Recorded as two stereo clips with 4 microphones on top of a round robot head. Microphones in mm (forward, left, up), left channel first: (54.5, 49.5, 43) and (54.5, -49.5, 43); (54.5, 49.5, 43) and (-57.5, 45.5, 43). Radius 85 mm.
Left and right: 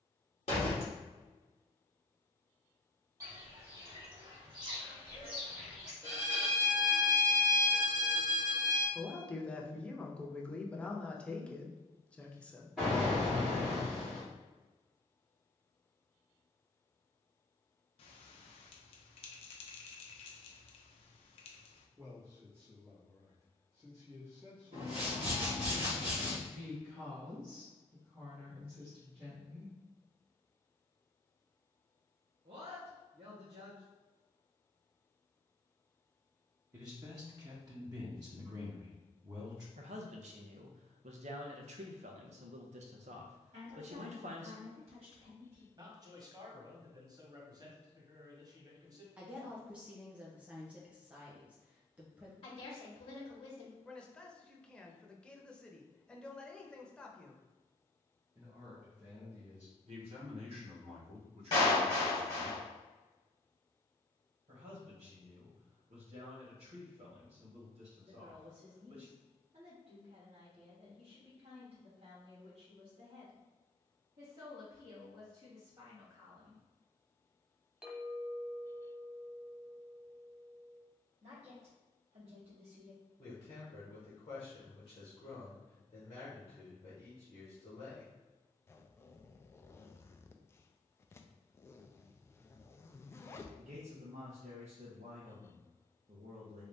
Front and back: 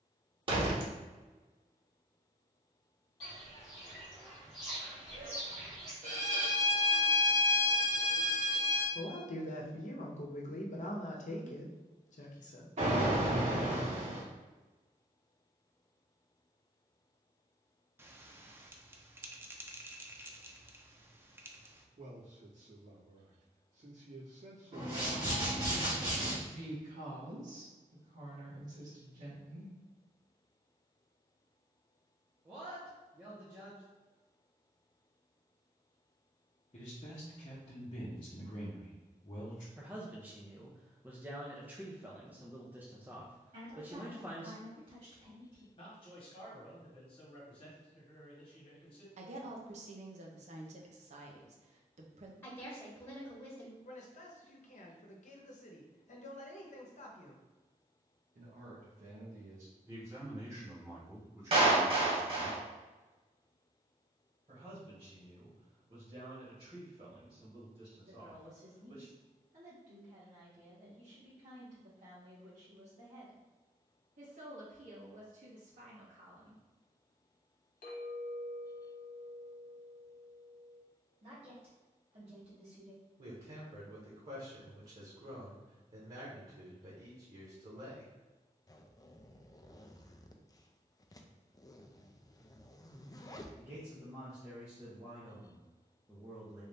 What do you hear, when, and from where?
0.5 s a door slam: 140° left, 1.0 m
3.2 s footsteps: 40° right, 1.7 m; by 5.9 s 130° right, 1.8 m
6.0 s a violin: 165° right, 1.8 m
8.9 s a man speaking: 10° left, 0.8 m
12.8 s an explosion: 175° right, 1.9 m
18.0 s a bell: 110° left, 0.6 m
22.0 s a man speaking: 160° right, 1.6 m
24.7 s a whoosh: 125° right, 1.4 m
26.5 s a woman speaking: 170° right, 1.5 m
32.5 s a man speaking: 120° right, 1.0 m
36.7 s a man speaking: 40° right, 0.9 m
39.8 s a man speaking: 100° right, 0.6 m
43.5 s a woman speaking: 135° right, 1.9 m
45.8 s a man speaking: 40° right, 1.4 m
49.2 s a woman speaking: 170° right, 0.8 m
52.4 s a woman speaking: 70° left, 1.1 m
53.9 s a man speaking: 10° left, 0.9 m
58.4 s a man speaking: 170° right, 1.0 m
59.9 s a man speaking: 115° right, 1.3 m
61.5 s a clap: 150° left, 1.5 m
64.5 s a man speaking: 125° right, 1.6 m
68.1 s a woman speaking: 140° right, 1.7 m
74.2 s a woman speaking: 155° right, 1.7 m
77.8 s a clink: 10° right, 1.0 m
81.2 s a woman speaking: 130° right, 1.3 m
83.2 s a man speaking: 145° left, 1.1 m
88.7 s a zipper: 40° left, 0.5 m
93.6 s a man speaking: 105° right, 0.7 m